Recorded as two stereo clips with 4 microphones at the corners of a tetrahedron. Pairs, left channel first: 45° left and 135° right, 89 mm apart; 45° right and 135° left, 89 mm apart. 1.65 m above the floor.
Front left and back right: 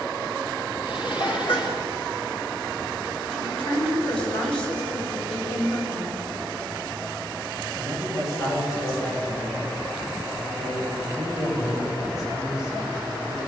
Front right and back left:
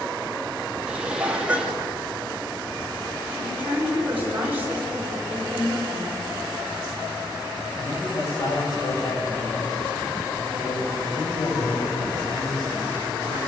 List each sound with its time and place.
0.9 s dishes clattering: 60° left, 2 m
3.3 s a woman speaking: 65° left, 7.5 m
7.8 s a man speaking: 10° right, 8.5 m